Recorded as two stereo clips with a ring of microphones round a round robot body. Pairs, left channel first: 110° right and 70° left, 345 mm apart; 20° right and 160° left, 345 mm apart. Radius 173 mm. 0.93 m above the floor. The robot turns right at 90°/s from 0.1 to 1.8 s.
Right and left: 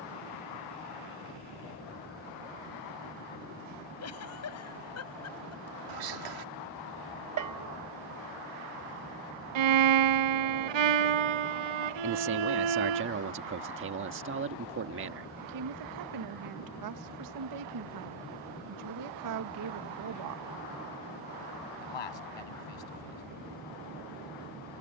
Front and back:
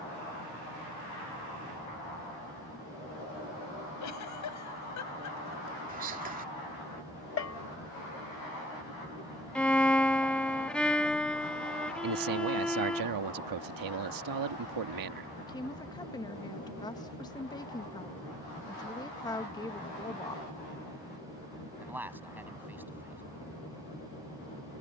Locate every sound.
4.0 s a giggle: 65° right
5.9 s whispering: 90° left
7.4 s a bell: 30° left
9.6 s a violin: 65° left
12.0 s a man speaking: 125° left
15.4 s a woman speaking: 55° left
21.8 s a man speaking: 120° right